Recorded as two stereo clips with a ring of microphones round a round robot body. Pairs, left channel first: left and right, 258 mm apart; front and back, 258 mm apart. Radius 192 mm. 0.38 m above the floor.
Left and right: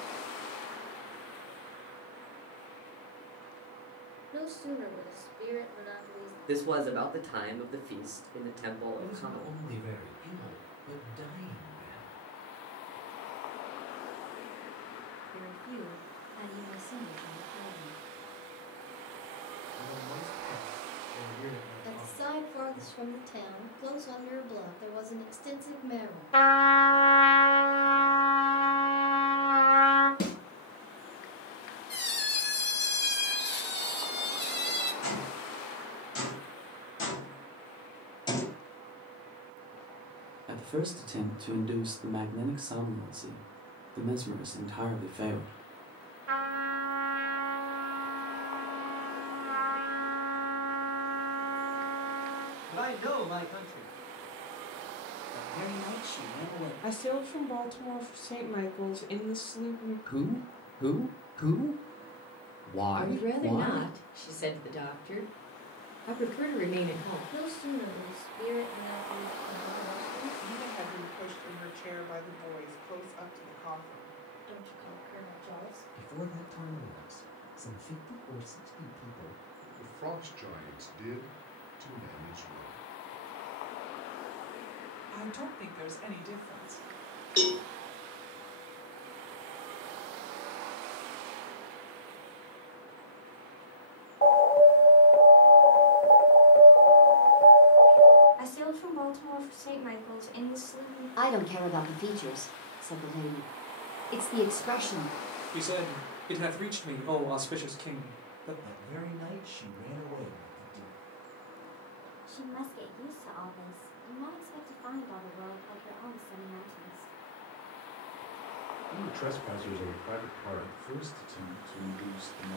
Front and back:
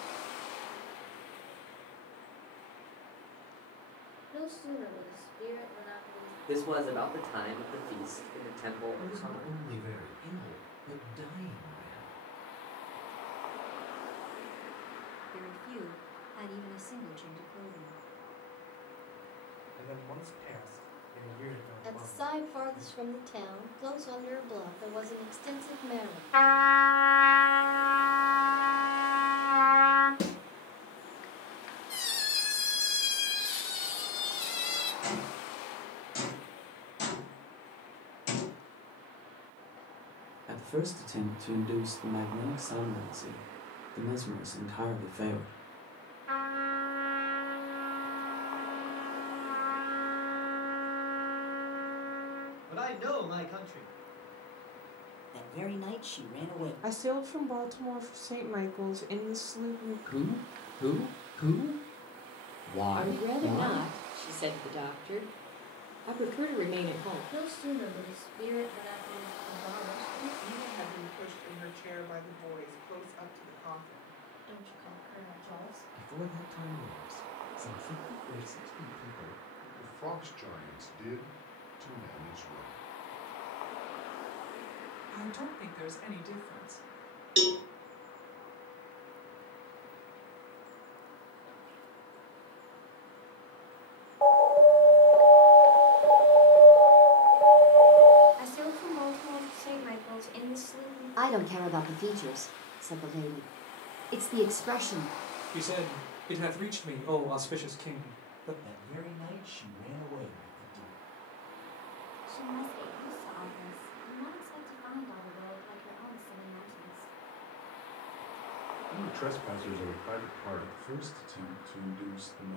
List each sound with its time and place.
4.3 s a woman speaking: 80° right, 1.1 m
6.5 s a man speaking: 105° right, 1.1 m
9.0 s a man speaking: 140° right, 1.7 m
15.3 s a woman speaking: 95° left, 1.3 m
19.8 s a man speaking: 65° left, 1.8 m
21.8 s a woman speaking: 95° left, 1.5 m
26.3 s a trumpet: 20° left, 1.0 m
30.2 s a snare drum: 35° left, 2.5 m
31.9 s a squeak: 40° left, 1.0 m
35.0 s footsteps: 60° left, 2.5 m; by 38.6 s straight ahead, 0.6 m
40.5 s a man speaking: 120° right, 0.9 m
46.3 s a trumpet: 135° right, 0.7 m
52.7 s a man speaking: 45° left, 3.5 m
55.3 s a man speaking: 60° left, 1.2 m
56.8 s a woman speaking: 125° left, 0.8 m
60.1 s a man speaking: 45° left, 0.8 m
63.0 s a woman speaking: 120° left, 1.1 m
67.3 s a woman speaking: 120° left, 1.7 m
70.4 s a woman speaking: 35° left, 1.9 m
74.5 s a woman speaking: 140° right, 2.0 m
76.0 s a man speaking: 100° left, 1.3 m
79.6 s a man speaking: 90° right, 1.3 m
85.1 s a woman speaking: 35° left, 3.5 m
87.4 s a cowbell: 150° left, 1.2 m
94.2 s an alarm: 60° left, 2.5 m
98.4 s a woman speaking: 45° left, 3 m
101.2 s a woman speaking: 125° left, 0.8 m
105.5 s a man speaking: 130° right, 1.0 m
108.6 s a man speaking: 115° right, 2 m
112.3 s a woman speaking: 60° left, 2.5 m
118.9 s a man speaking: 75° left, 1.4 m
120.6 s a man speaking: 155° left, 1.2 m